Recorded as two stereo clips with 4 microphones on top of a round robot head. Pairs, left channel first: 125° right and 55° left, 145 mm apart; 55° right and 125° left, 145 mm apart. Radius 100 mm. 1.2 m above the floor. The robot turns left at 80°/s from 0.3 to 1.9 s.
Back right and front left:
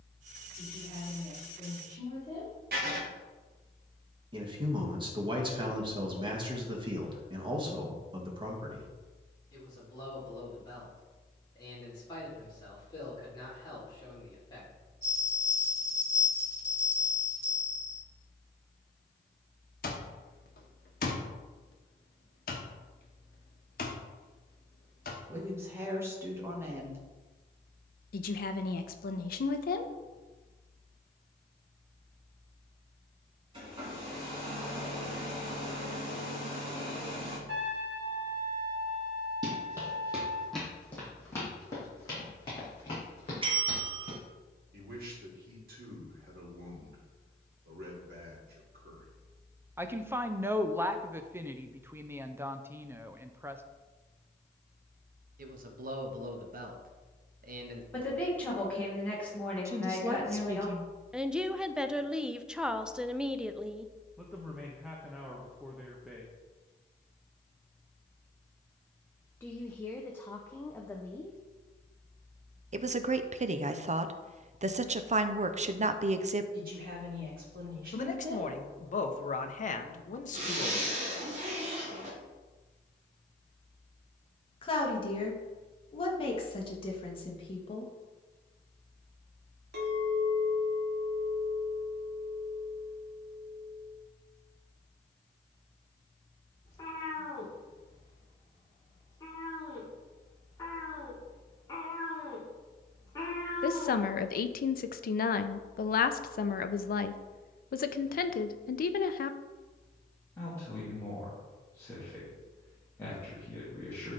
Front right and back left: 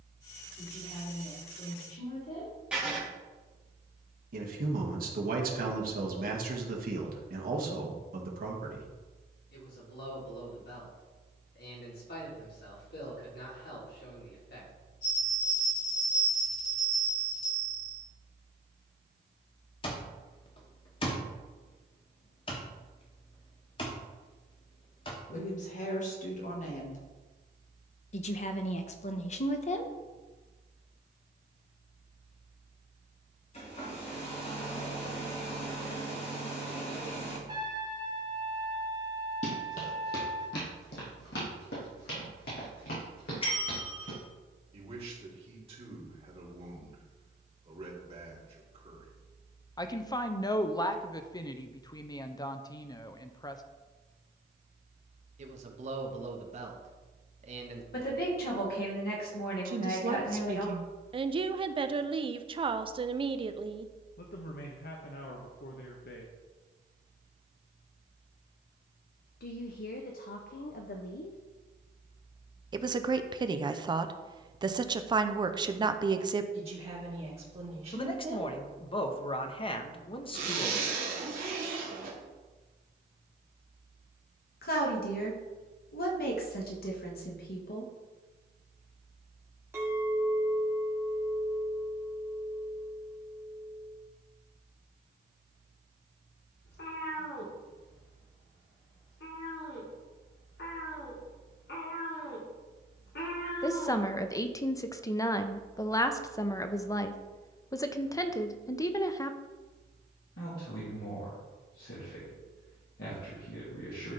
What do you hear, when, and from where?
0.6 s a woman speaking: 35° left, 3 m; by 2.6 s 75° right, 3 m
2.7 s writing: 45° left, 1.8 m
4.3 s a man speaking: 110° left, 1.7 m
9.5 s a man speaking: 65° right, 3 m
15.0 s a bell: 20° right, 2.5 m
19.8 s an alarm clock: 105° right, 0.9 m
25.3 s a woman speaking: 20° right, 1.6 m
28.1 s a woman speaking: 100° right, 0.7 m
33.5 s a hair dryer: 5° right, 2.5 m
37.5 s a trumpet: 60° left, 1.4 m
39.4 s running footsteps: 10° right, 2.5 m; by 44.2 s 75° right, 5.5 m
43.4 s a bell: straight ahead, 1.2 m
44.7 s a man speaking: 75° left, 3.5 m
49.8 s a woman speaking: 10° right, 0.6 m
55.4 s a man speaking: 80° left, 1.2 m
57.9 s a woman speaking: 45° right, 2.5 m
59.6 s a woman speaking: 125° left, 1.1 m
61.1 s a woman speaking: 135° left, 0.6 m
64.2 s a man speaking: 35° right, 0.8 m
69.4 s a woman speaking: 50° right, 0.7 m
72.7 s a woman speaking: 75° left, 0.6 m
76.5 s a woman speaking: 75° left, 3 m
77.9 s a man speaking: 105° right, 0.9 m
80.3 s a zipper: 95° left, 1.3 m
84.6 s a woman speaking: 70° right, 1.5 m
89.7 s a clink: 50° left, 1.7 m
96.7 s a cat meowing: 60° right, 1.8 m
103.6 s a woman speaking: 120° right, 0.6 m
110.4 s a man speaking: 55° right, 2.5 m